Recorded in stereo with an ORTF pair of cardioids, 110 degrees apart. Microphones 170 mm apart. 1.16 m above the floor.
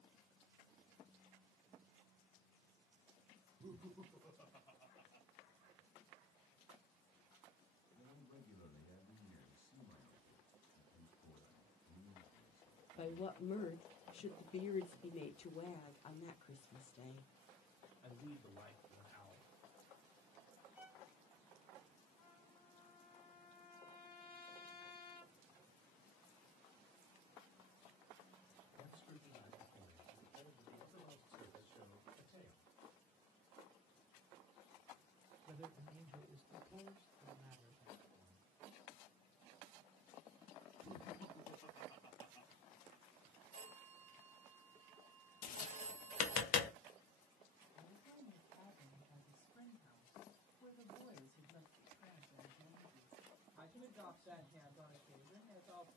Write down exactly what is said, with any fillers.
By what mirth should the beards be made to wag on that Christmas day? And lead the life of an owl. Let's scrutinize the coin. The outermost surface shows a tail. Whether an angel is proposed or a matter of fact. I can adopt that hand on occasion, as I'll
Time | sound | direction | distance
3.6 | laughter | 25° right | 0.5 m
8.0 | a man speaking | 25° left | 1.6 m
13.0 | a woman speaking | 40° left | 0.6 m
18.0 | a man speaking | 25° left | 1.1 m
20.8 | a violin | 10° right | 0.7 m
22.2 | a trumpet | 30° left | 1.6 m
28.8 | a man speaking | 30° left | 1.5 m
35.5 | a man speaking | 5° right | 0.9 m
40.8 | laughter | 30° left | 1.6 m
43.5 | a phone ringing | 40° right | 0.6 m
45.4 | tapping | 55° left | 0.6 m
47.7 | a woman speaking | 15° left | 1.3 m
53.6 | a woman speaking | 5° right | 1.0 m